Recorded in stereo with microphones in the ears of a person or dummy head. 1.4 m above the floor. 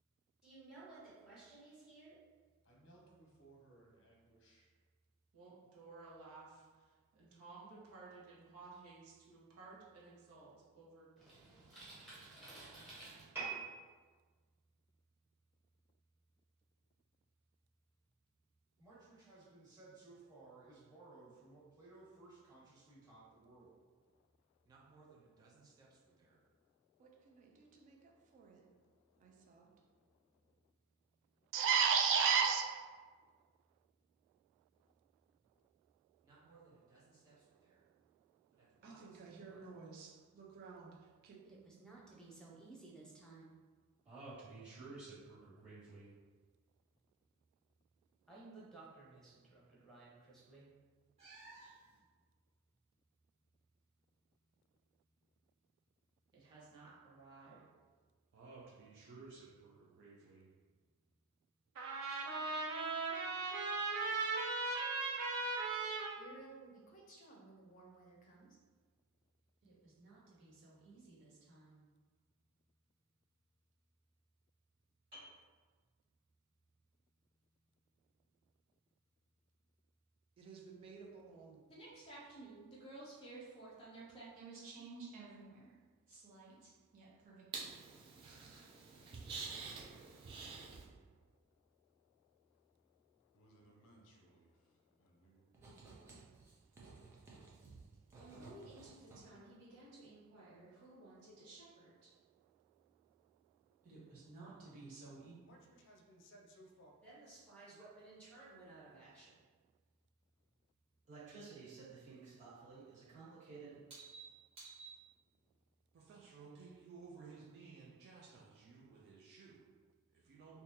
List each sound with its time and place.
0.4 s a woman speaking: centre (ahead or behind), 1.7 m
2.6 s a man speaking: 65° left (ahead or behind), 0.8 m
5.3 s a woman speaking: 75° right (ahead or behind), 1.4 m
11.2 s typing on a keyboard: 5° left (ahead or behind), 0.9 m
13.3 s a piano: 10° right (ahead or behind), 1.2 m
18.8 s a man speaking: 20° right (ahead or behind), 1.5 m
24.6 s a man speaking: 20° right (ahead or behind), 0.7 m
27.0 s a woman speaking: 40° right (ahead or behind), 0.5 m
31.5 s a scream: 65° right (ahead or behind), 0.6 m
36.2 s a man speaking: 20° right (ahead or behind), 0.9 m
38.8 s a woman speaking: 50° right (ahead or behind), 0.8 m
41.5 s a woman speaking: 5° left (ahead or behind), 0.6 m
44.0 s a man speaking: 10° right (ahead or behind), 1.9 m
48.3 s a man speaking: centre (ahead or behind), 1.0 m
51.2 s a cat meowing: 30° right (ahead or behind), 1.9 m
56.3 s a woman speaking: 25° right (ahead or behind), 1.2 m
58.3 s a man speaking: 60° right (ahead or behind), 0.8 m
61.8 s a trumpet: 40° right (ahead or behind), 0.7 m
66.2 s a woman speaking: 40° left (ahead or behind), 0.6 m
69.6 s a woman speaking: 65° right (ahead or behind), 1.6 m
75.1 s a piano: 25° right (ahead or behind), 1.8 m
80.4 s a woman speaking: 30° right (ahead or behind), 0.7 m
81.7 s a woman speaking: 30° left (ahead or behind), 0.6 m
84.3 s a woman speaking: 40° right (ahead or behind), 1.0 m
87.5 s writing: 25° right (ahead or behind), 0.6 m
93.3 s a man speaking: 70° left (ahead or behind), 0.7 m
95.5 s writing: 15° right (ahead or behind), 0.7 m
98.2 s a woman speaking: 85° right, 1.4 m
103.8 s a woman speaking: 40° right (ahead or behind), 1.5 m
105.4 s a man speaking: 60° left (ahead or behind), 0.5 m
107.0 s a woman speaking: 5° left (ahead or behind), 1.3 m
111.1 s a man speaking: 40° right (ahead or behind), 1.5 m
113.9 s a squeak: 30° right (ahead or behind), 1.3 m
115.9 s a man speaking: 55° right (ahead or behind), 0.6 m